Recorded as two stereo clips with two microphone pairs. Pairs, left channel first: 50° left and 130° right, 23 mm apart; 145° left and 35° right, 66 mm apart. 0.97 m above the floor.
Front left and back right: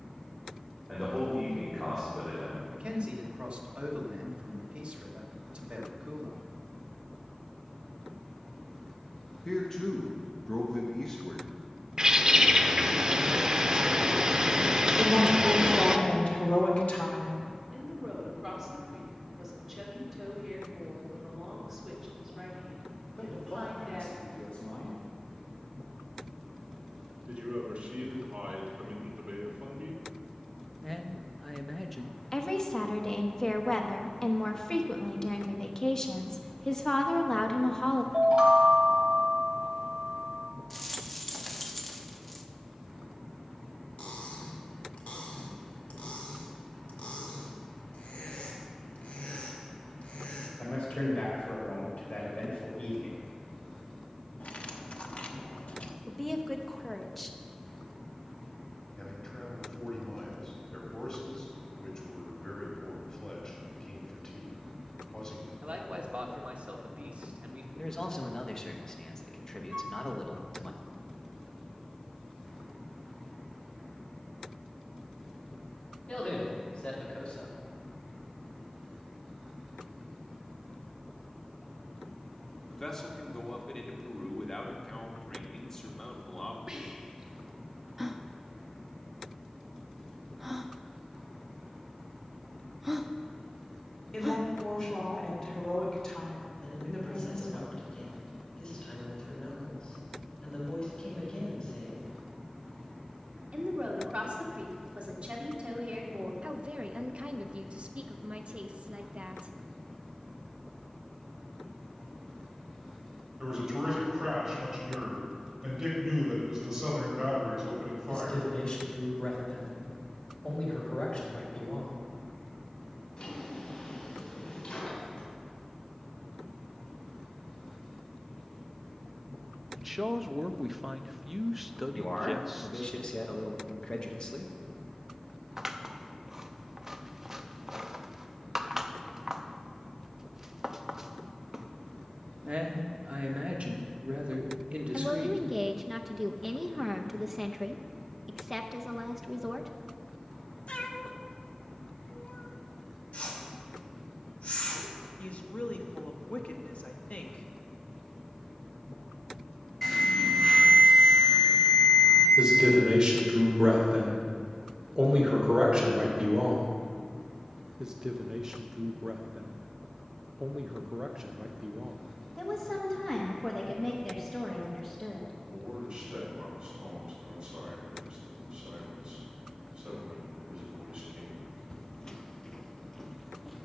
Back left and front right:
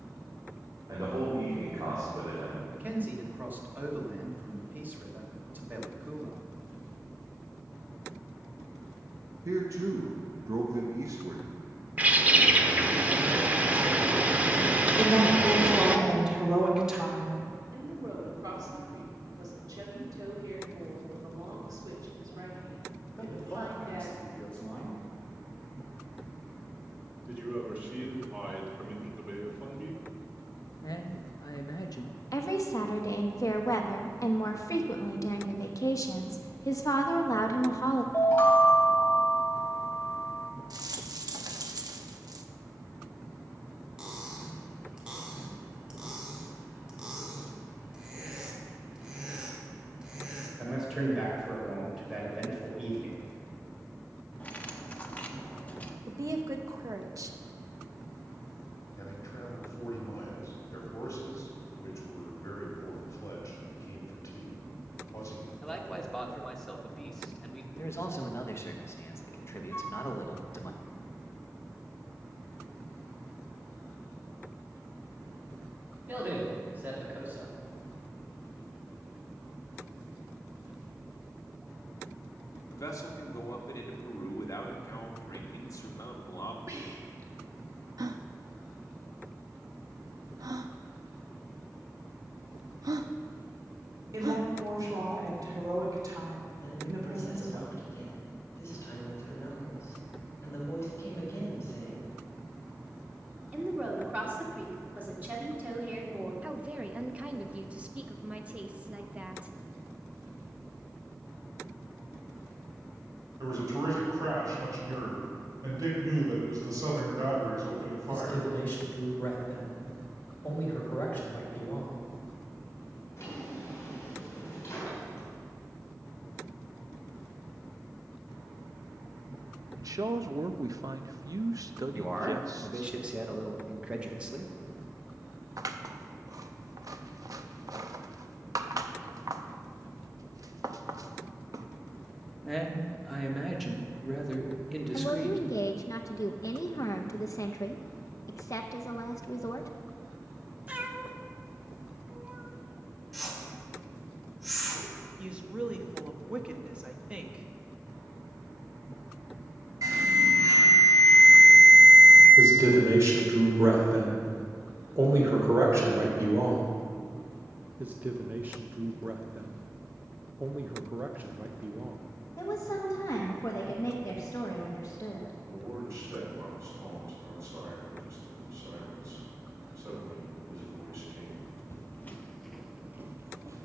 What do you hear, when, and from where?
0.9 s a man speaking: 50° right, 2.5 m
2.7 s a man speaking: 95° right, 1.7 m
9.4 s a man speaking: 20° right, 1.1 m
12.0 s a bird: 90° right, 0.8 m
15.0 s a woman speaking: 40° left, 2 m
17.7 s a woman speaking: 50° right, 3 m
23.2 s a man speaking: 75° left, 1.7 m
27.2 s a man speaking: 100° right, 2.5 m
30.8 s a man speaking: 140° left, 0.6 m
32.3 s a woman speaking: 115° left, 1.0 m
38.1 s a chime: 165° right, 1.3 m
40.7 s a rattle: 40° right, 0.8 m
44.0 s cutlery clinking: 40° left, 1.8 m
50.6 s a man speaking: 45° left, 4 m
54.4 s cutlery clinking: 75° left, 0.8 m
56.1 s a woman speaking: 35° right, 1.0 m
59.0 s a man speaking: 105° left, 2.5 m
65.6 s a man speaking: 130° right, 1.5 m
67.8 s a man speaking: 105° left, 1.1 m
69.7 s a flute: 160° right, 1.3 m
76.1 s a man speaking: 20° left, 2.5 m
82.7 s a man speaking: 115° left, 1.6 m
86.7 s whispering: 70° right, 1.7 m
88.0 s a gasp: 55° right, 0.6 m
94.1 s a woman speaking: 20° right, 3 m
96.6 s a woman speaking: 95° left, 4.5 m
103.5 s a woman speaking: 100° right, 2.5 m
106.4 s a woman speaking: 105° right, 1.0 m
113.4 s a man speaking: 60° right, 4.5 m
118.1 s a man speaking: 80° left, 3 m
123.2 s a drawer: 90° left, 4.5 m
129.8 s a man speaking: 55° right, 0.6 m
131.9 s a man speaking: 25° left, 1.1 m
135.6 s scissors: 65° right, 0.6 m
142.4 s a man speaking: 125° right, 1.6 m
144.9 s a woman speaking: 150° left, 0.7 m
150.7 s a cat meowing: 25° left, 0.7 m
153.1 s a whoosh: 50° left, 1.6 m
155.2 s a woman speaking: 35° left, 1.0 m
159.8 s an alarm: 30° right, 3.5 m
162.4 s a man speaking: 75° right, 3 m
167.8 s a man speaking: 80° right, 0.6 m
172.4 s a woman speaking: 105° left, 1.1 m
175.5 s a man speaking: 80° right, 5 m
181.7 s footsteps: 105° left, 1.4 m; by 183.7 s 50° right, 1.6 m